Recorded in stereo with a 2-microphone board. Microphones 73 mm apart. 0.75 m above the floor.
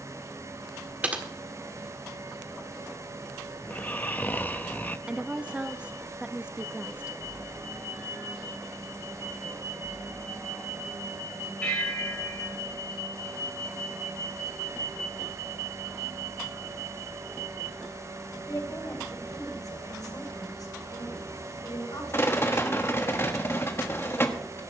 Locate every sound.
1.0 s typing on a keyboard: 20° right (ahead or behind), 1.6 m
3.6 s snoring: 25° left (ahead or behind), 0.5 m
5.1 s a woman speaking: 15° right (ahead or behind), 0.6 m
11.6 s a bell: 20° left (ahead or behind), 6.5 m
18.5 s a woman speaking: 60° left (ahead or behind), 6.5 m
22.1 s a rattle: 35° left (ahead or behind), 1.3 m